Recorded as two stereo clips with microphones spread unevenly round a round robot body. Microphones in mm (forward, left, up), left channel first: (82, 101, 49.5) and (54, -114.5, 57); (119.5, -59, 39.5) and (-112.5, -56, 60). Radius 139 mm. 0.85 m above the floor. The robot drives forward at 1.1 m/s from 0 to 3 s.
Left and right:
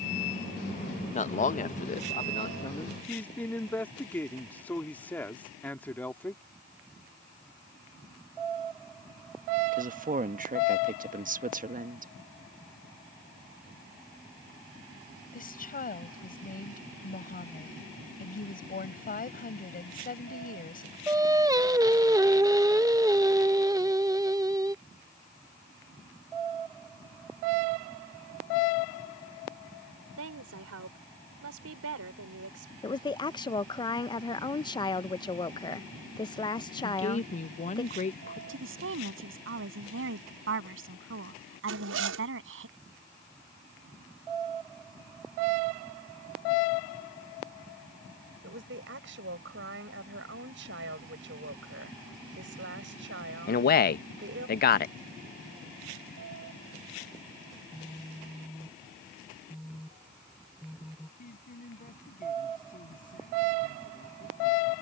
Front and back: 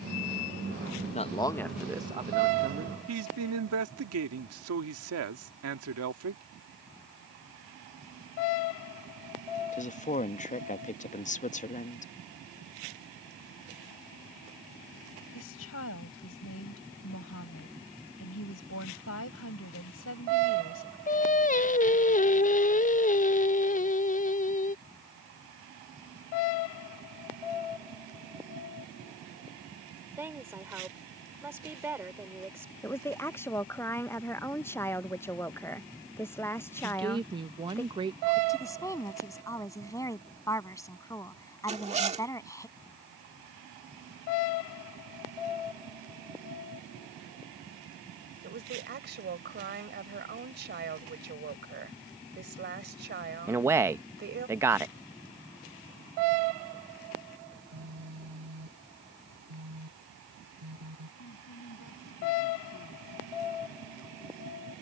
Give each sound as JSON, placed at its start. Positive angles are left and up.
{"t": 1.1, "sound": "a man speaking", "azimuth_deg": 40}
{"t": 3.1, "sound": "a man speaking", "azimuth_deg": 165}
{"t": 9.7, "sound": "a woman speaking", "azimuth_deg": -50}
{"t": 15.3, "sound": "a woman speaking", "azimuth_deg": 35}
{"t": 21.1, "sound": "singing", "azimuth_deg": -30}
{"t": 30.2, "sound": "a woman speaking", "azimuth_deg": -100}
{"t": 32.8, "sound": "a woman speaking", "azimuth_deg": 50}
{"t": 36.8, "sound": "a woman speaking", "azimuth_deg": 115}
{"t": 38.5, "sound": "a woman speaking", "azimuth_deg": -75}
{"t": 41.7, "sound": "a zipper", "azimuth_deg": -120}
{"t": 48.4, "sound": "a woman speaking", "azimuth_deg": -140}
{"t": 53.5, "sound": "a man speaking", "azimuth_deg": 100}
{"t": 57.5, "sound": "a phone buzzing", "azimuth_deg": 175}
{"t": 61.2, "sound": "a man speaking", "azimuth_deg": 35}